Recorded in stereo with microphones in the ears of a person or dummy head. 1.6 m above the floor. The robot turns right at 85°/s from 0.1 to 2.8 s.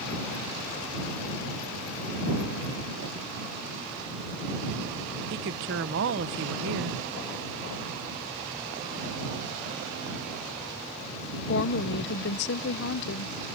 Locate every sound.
5.3 s a woman speaking: 45° right (ahead or behind)
11.5 s a woman speaking: 60° left (ahead or behind)